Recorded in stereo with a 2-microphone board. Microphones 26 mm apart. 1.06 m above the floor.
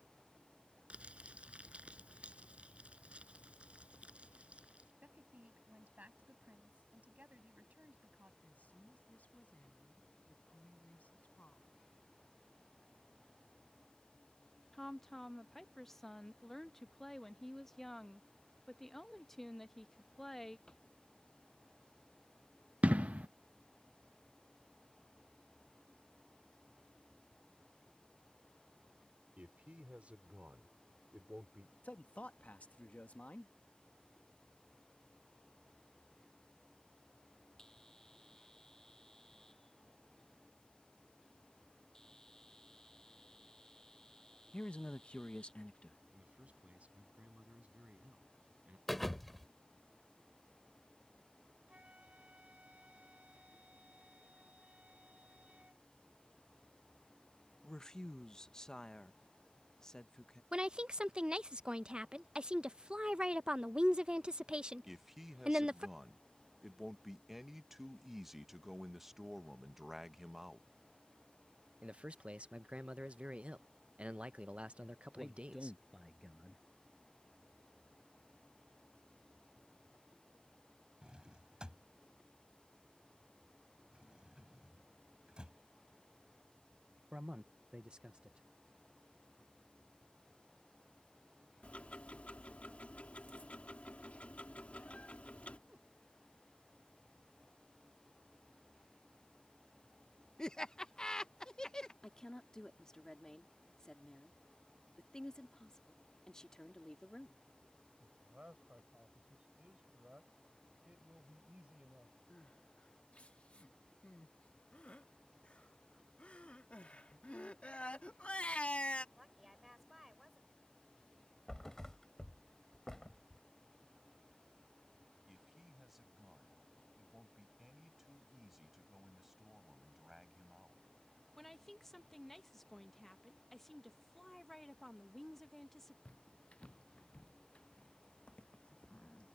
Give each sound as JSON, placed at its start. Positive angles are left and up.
{"t": 0.9, "sound": "crumpling", "side_deg": -55}
{"t": 5.0, "sound": "a woman speaking", "side_deg": -85}
{"t": 8.4, "sound": "a woman speaking", "side_deg": 85}
{"t": 14.7, "sound": "a woman speaking", "side_deg": 15}
{"t": 20.7, "sound": "a cupboard door", "side_deg": 35}
{"t": 22.8, "sound": "an explosion", "side_deg": -70}
{"t": 29.4, "sound": "a man speaking", "side_deg": -60}
{"t": 31.8, "sound": "a man speaking", "side_deg": 80}
{"t": 37.6, "sound": "a bell", "side_deg": 20}
{"t": 44.5, "sound": "a man speaking", "side_deg": 50}
{"t": 46.1, "sound": "a man speaking", "side_deg": -65}
{"t": 48.9, "sound": "a thud", "side_deg": 5}
{"t": 51.7, "sound": "a flute", "side_deg": -60}
{"t": 57.6, "sound": "a woman speaking", "side_deg": 25}
{"t": 60.5, "sound": "a woman speaking", "side_deg": -40}
{"t": 64.9, "sound": "a man speaking", "side_deg": -10}
{"t": 71.8, "sound": "a man speaking", "side_deg": -55}
{"t": 75.2, "sound": "a man speaking", "side_deg": -5}
{"t": 81.0, "sound": "a drawer", "side_deg": -35}
{"t": 87.1, "sound": "a man speaking", "side_deg": -45}
{"t": 91.6, "sound": "ticking", "side_deg": 65}
{"t": 95.7, "sound": "a cat meowing", "side_deg": -45}
{"t": 100.4, "sound": "laughter", "side_deg": 30}
{"t": 102.0, "sound": "a woman speaking", "side_deg": 25}
{"t": 108.0, "sound": "a man speaking", "side_deg": -50}
{"t": 112.3, "sound": "crying", "side_deg": 60}
{"t": 119.2, "sound": "a woman speaking", "side_deg": -5}
{"t": 121.5, "sound": "a thud", "side_deg": 20}
{"t": 125.3, "sound": "a man speaking", "side_deg": -10}
{"t": 131.4, "sound": "a woman speaking", "side_deg": 10}
{"t": 136.1, "sound": "footsteps", "side_deg": 55}